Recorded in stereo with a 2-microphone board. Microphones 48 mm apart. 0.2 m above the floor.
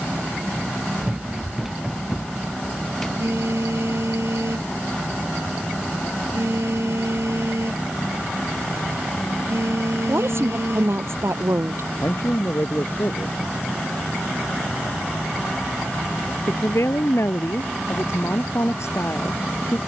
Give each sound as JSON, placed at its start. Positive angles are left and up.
{"t": 1.0, "sound": "running footsteps", "side_deg": -25}
{"t": 3.2, "sound": "a phone buzzing", "side_deg": -70}
{"t": 10.1, "sound": "a woman speaking", "side_deg": -60}
{"t": 12.0, "sound": "a man speaking", "side_deg": 60}
{"t": 16.5, "sound": "a woman speaking", "side_deg": 70}